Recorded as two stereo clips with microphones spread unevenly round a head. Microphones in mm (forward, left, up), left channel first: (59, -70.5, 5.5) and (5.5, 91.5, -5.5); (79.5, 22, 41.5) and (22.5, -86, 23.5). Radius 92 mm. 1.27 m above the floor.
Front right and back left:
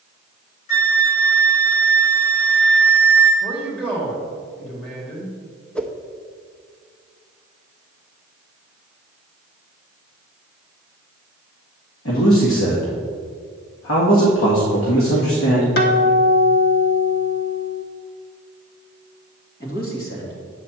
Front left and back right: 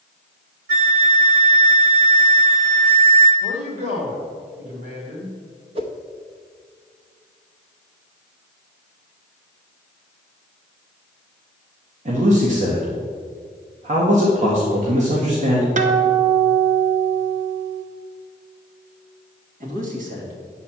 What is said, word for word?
Where you go? He demanded. And Lucy said, "How was it possible to misunderstand?" And Lucy said,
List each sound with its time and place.
0.7 s a flute: 110° right, 1.4 m
3.4 s a man speaking: 155° right, 2.5 m
5.8 s a whoosh: 145° right, 0.6 m
12.1 s a man speaking: 95° right, 1.8 m
15.8 s a guitar: 115° right, 1.0 m
19.6 s a man speaking: 120° right, 2.5 m